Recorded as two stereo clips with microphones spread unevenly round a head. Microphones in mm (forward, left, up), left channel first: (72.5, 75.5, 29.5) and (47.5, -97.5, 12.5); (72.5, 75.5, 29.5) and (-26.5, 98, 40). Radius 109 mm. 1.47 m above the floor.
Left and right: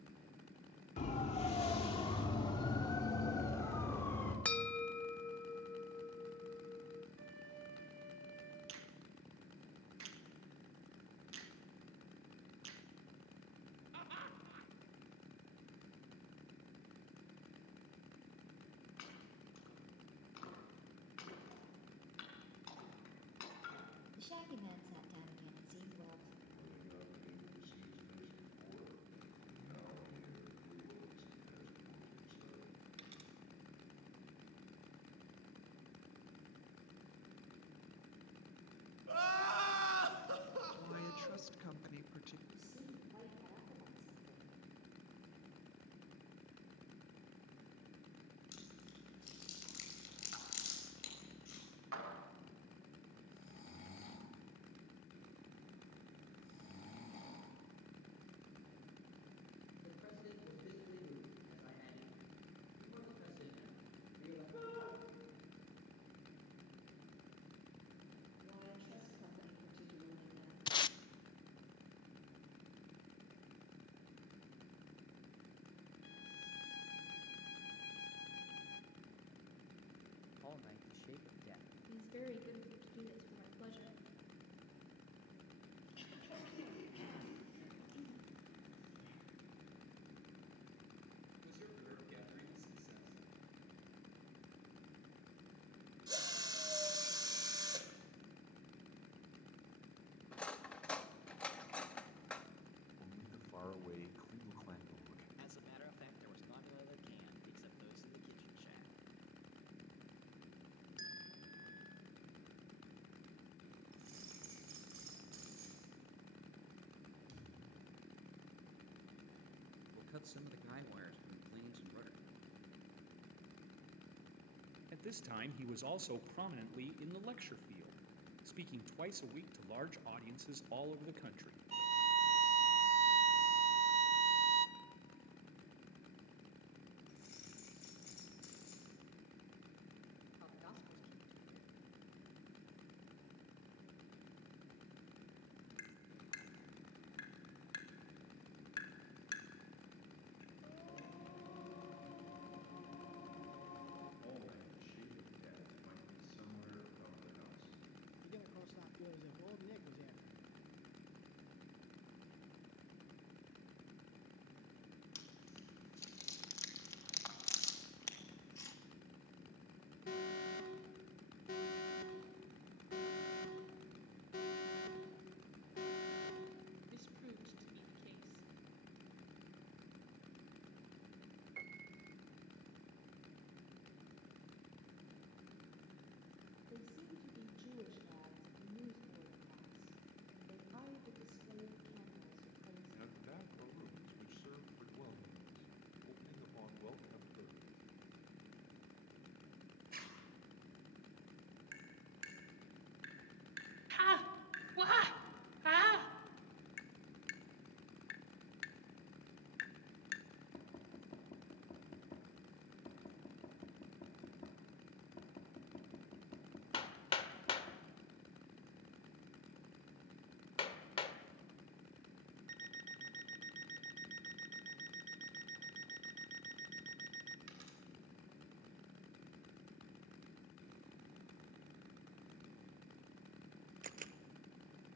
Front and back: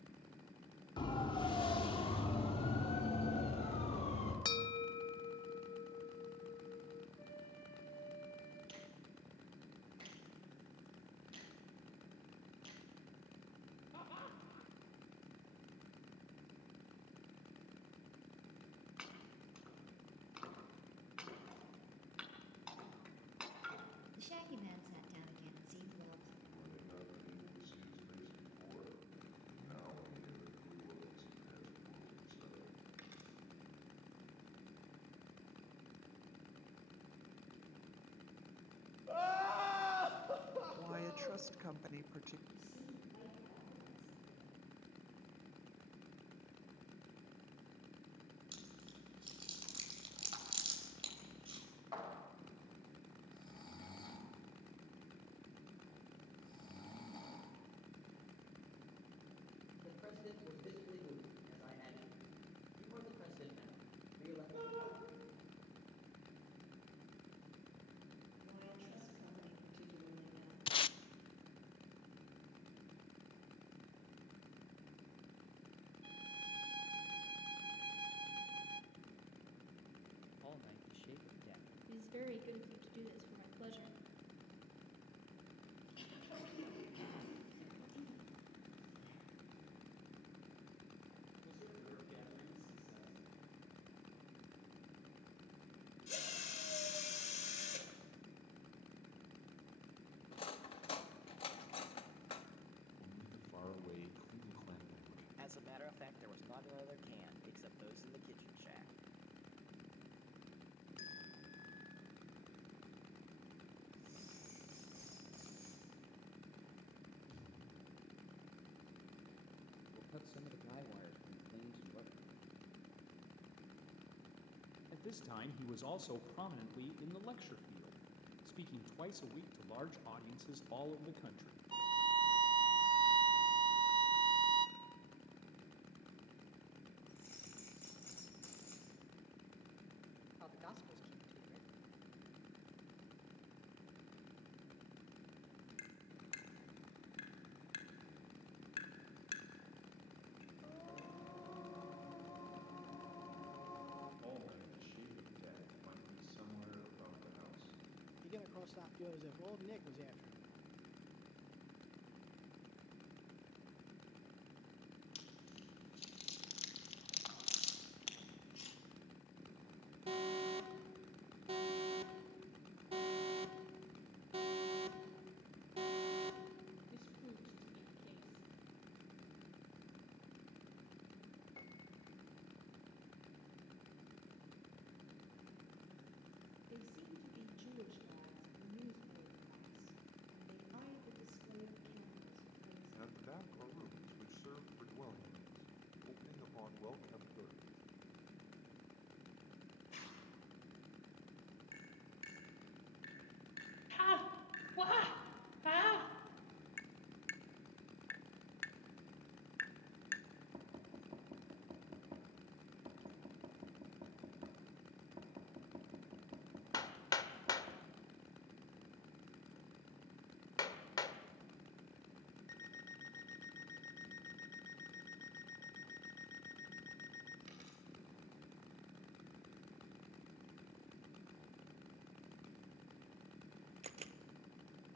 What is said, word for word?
The Shaggy Man sat down again and seemed well comforted. Running up and even seas makes me poor. Now I'm here in New Orleans and has work and stuff. Why a trust company particularly? You seem quite happy about something. The president was visibly moved as I added, "You are the president now. Re-elected." Why a trust company particularly now? All night the shape of death. It is very good of you to do this for my pleasure. Was your nerve gathering a success? Only the faraway Cleveland Road. As a matter of fact, there was not another can except those in the kitchen shack. Cut some of the guy wires from the planes and rudder. At this time, he was also prominently in the lecture field, speaking twice a week to large audiences all over the country. How the Gospels came to be written. Shape of death might be somewhere about the house. He came across that feeling as if old Nick was after him. This proved to be the case. They seemed to be Jewish lads of the newsboy class, and they eyed the display of candles appraisingly. At the back are rooms which serve for dwelling rooms, opening upon well-kept gardens. Ha! Wah! Ha!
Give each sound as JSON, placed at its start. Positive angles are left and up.
{"t": 1.0, "sound": "a siren", "azimuth_deg": 30, "distance_m": 3.5}
{"t": 4.5, "sound": "a bell", "azimuth_deg": 10, "distance_m": 0.6}
{"t": 7.2, "sound": "a flute", "azimuth_deg": -90, "distance_m": 7.0}
{"t": 8.7, "sound": "a finger snap", "azimuth_deg": -125, "distance_m": 1.4}
{"t": 13.9, "sound": "laughter", "azimuth_deg": -85, "distance_m": 2.5}
{"t": 19.0, "sound": "chopping", "azimuth_deg": 85, "distance_m": 6.0}
{"t": 24.2, "sound": "a woman speaking", "azimuth_deg": -170, "distance_m": 2.0}
{"t": 26.4, "sound": "a man speaking", "azimuth_deg": 40, "distance_m": 9.5}
{"t": 33.0, "sound": "a dropped coin", "azimuth_deg": -145, "distance_m": 1.6}
{"t": 39.1, "sound": "crying", "azimuth_deg": -110, "distance_m": 1.7}
{"t": 40.8, "sound": "a woman speaking", "azimuth_deg": 100, "distance_m": 1.1}
{"t": 42.5, "sound": "a woman speaking", "azimuth_deg": -25, "distance_m": 5.0}
{"t": 48.5, "sound": "chewing", "azimuth_deg": 135, "distance_m": 6.0}
{"t": 51.9, "sound": "a clap", "azimuth_deg": -120, "distance_m": 2.0}
{"t": 53.3, "sound": "snoring", "azimuth_deg": 35, "distance_m": 4.5}
{"t": 59.8, "sound": "a man speaking", "azimuth_deg": 60, "distance_m": 6.0}
{"t": 64.5, "sound": "a shout", "azimuth_deg": 160, "distance_m": 4.5}
{"t": 68.4, "sound": "a woman speaking", "azimuth_deg": -165, "distance_m": 3.5}
{"t": 70.7, "sound": "tape being pulled", "azimuth_deg": 25, "distance_m": 0.6}
{"t": 76.0, "sound": "a violin", "azimuth_deg": 125, "distance_m": 0.6}
{"t": 80.4, "sound": "a man speaking", "azimuth_deg": 10, "distance_m": 0.9}
{"t": 81.9, "sound": "a woman speaking", "azimuth_deg": 150, "distance_m": 2.0}
{"t": 85.8, "sound": "throat clearing", "azimuth_deg": 25, "distance_m": 8.0}
{"t": 91.4, "sound": "a man speaking", "azimuth_deg": -70, "distance_m": 5.5}
{"t": 96.1, "sound": "a drill", "azimuth_deg": -30, "distance_m": 2.5}
{"t": 100.3, "sound": "cutlery clinking", "azimuth_deg": 5, "distance_m": 1.1}
{"t": 103.0, "sound": "a man speaking", "azimuth_deg": 5, "distance_m": 2.0}
{"t": 105.4, "sound": "a man speaking", "azimuth_deg": 100, "distance_m": 1.2}
{"t": 111.0, "sound": "a bell", "azimuth_deg": -30, "distance_m": 3.0}
{"t": 113.9, "sound": "keys jangling", "azimuth_deg": -115, "distance_m": 6.0}
{"t": 117.3, "sound": "a thud", "azimuth_deg": -80, "distance_m": 3.5}
{"t": 119.9, "sound": "a man speaking", "azimuth_deg": -80, "distance_m": 0.9}
{"t": 124.9, "sound": "a man speaking", "azimuth_deg": -65, "distance_m": 1.0}
{"t": 131.7, "sound": "a violin", "azimuth_deg": -145, "distance_m": 0.6}
{"t": 137.1, "sound": "keys jangling", "azimuth_deg": 60, "distance_m": 7.0}
{"t": 140.4, "sound": "a man speaking", "azimuth_deg": 80, "distance_m": 2.5}
{"t": 145.8, "sound": "tapping", "azimuth_deg": 15, "distance_m": 2.5}
{"t": 150.6, "sound": "singing", "azimuth_deg": 45, "distance_m": 2.0}
{"t": 154.2, "sound": "a man speaking", "azimuth_deg": 130, "distance_m": 3.0}
{"t": 158.2, "sound": "a man speaking", "azimuth_deg": 75, "distance_m": 0.7}
{"t": 165.2, "sound": "chewing", "azimuth_deg": 10, "distance_m": 3.0}
{"t": 170.1, "sound": "an alarm", "azimuth_deg": 135, "distance_m": 2.0}
{"t": 176.9, "sound": "a woman speaking", "azimuth_deg": -75, "distance_m": 2.5}
{"t": 181.6, "sound": "a piano", "azimuth_deg": -75, "distance_m": 0.5}
{"t": 186.7, "sound": "a woman speaking", "azimuth_deg": -170, "distance_m": 2.5}
{"t": 192.9, "sound": "a man speaking", "azimuth_deg": 45, "distance_m": 2.5}
{"t": 199.9, "sound": "a zipper", "azimuth_deg": -60, "distance_m": 5.5}
{"t": 201.7, "sound": "tapping", "azimuth_deg": -125, "distance_m": 3.0}
{"t": 203.9, "sound": "a scream", "azimuth_deg": -70, "distance_m": 1.4}
{"t": 206.8, "sound": "tapping", "azimuth_deg": 55, "distance_m": 1.1}
{"t": 210.5, "sound": "knocking", "azimuth_deg": 145, "distance_m": 1.6}
{"t": 216.7, "sound": "hammering", "azimuth_deg": 35, "distance_m": 1.6}
{"t": 222.5, "sound": "an alarm clock", "azimuth_deg": -80, "distance_m": 0.6}
{"t": 227.5, "sound": "a dropped coin", "azimuth_deg": -140, "distance_m": 3.0}
{"t": 233.8, "sound": "a camera shutter", "azimuth_deg": -150, "distance_m": 0.6}